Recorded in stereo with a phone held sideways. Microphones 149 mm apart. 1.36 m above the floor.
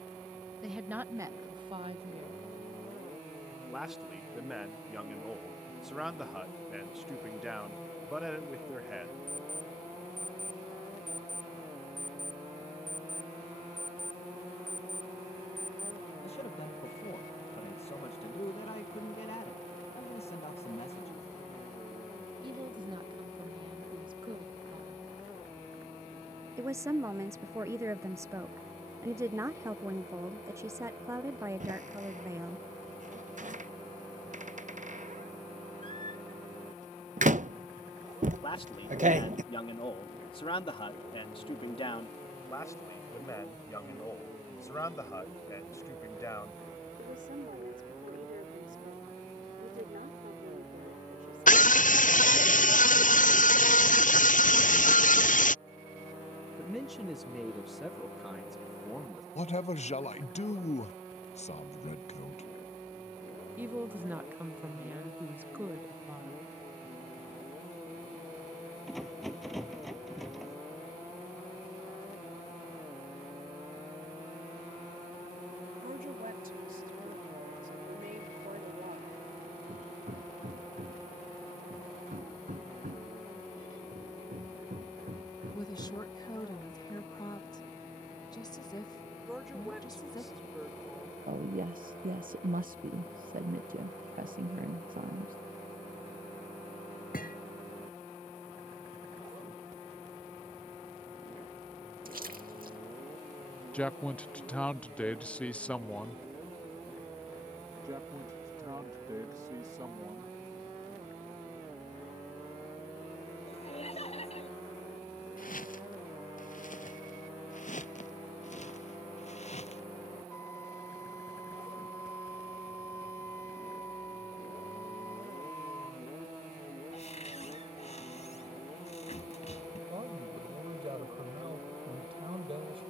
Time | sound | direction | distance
0.6 | a woman speaking | centre (ahead or behind) | ?
3.7 | a man speaking | 5° right (ahead or behind) | ?
9.3 | an alarm clock | 30° right (ahead or behind) | ?
16.2 | a man speaking | 45° left (ahead or behind) | ?
22.4 | a woman speaking | 35° right (ahead or behind) | ?
26.6 | a woman speaking | 20° right (ahead or behind) | ?
31.6 | a door slam | 60° right (ahead or behind) | ?
38.4 | a man speaking | 40° left (ahead or behind) | ?
42.5 | a man speaking | 20° left (ahead or behind) | ?
47.0 | a woman speaking | 70° right (ahead or behind) | ?
51.5 | a scream | 65° left (ahead or behind) | ?
56.6 | a man speaking | centre (ahead or behind) | ?
59.4 | a man speaking | 50° left (ahead or behind) | ?
63.6 | a woman speaking | 15° right (ahead or behind) | ?
68.9 | a rattle | centre (ahead or behind) | ?
75.8 | a woman speaking | 70° right (ahead or behind) | ?
79.7 | hammering | 70° right (ahead or behind) | ?
85.5 | a woman speaking | 30° left (ahead or behind) | ?
89.3 | a woman speaking | centre (ahead or behind) | ?
91.3 | a woman speaking | 70° right (ahead or behind) | ?
97.1 | a thud | 80° left | ?
102.0 | a splash | 80° right | ?
103.7 | a man speaking | 10° left (ahead or behind) | ?
107.8 | a man speaking | 25° right (ahead or behind) | ?
113.5 | laughter | 45° left (ahead or behind) | ?
115.4 | footsteps | 70° left (ahead or behind) | ?
120.3 | a flute | 20° left (ahead or behind) | ?
126.9 | a cupboard door | 50° left (ahead or behind) | ?
129.9 | a man speaking | 40° right (ahead or behind) | ?